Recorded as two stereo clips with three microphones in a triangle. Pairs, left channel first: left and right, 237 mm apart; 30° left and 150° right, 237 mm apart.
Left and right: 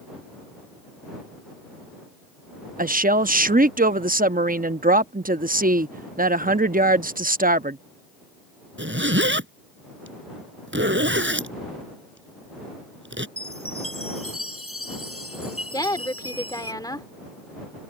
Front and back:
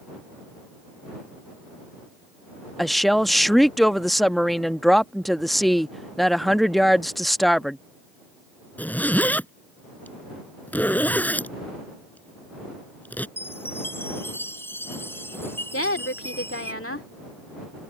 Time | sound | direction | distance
2.8 | a woman speaking | 60° right | ?
8.8 | a zipper | 55° right | ?
13.4 | a chime | 110° left | ?
15.7 | a woman speaking | 20° left | ?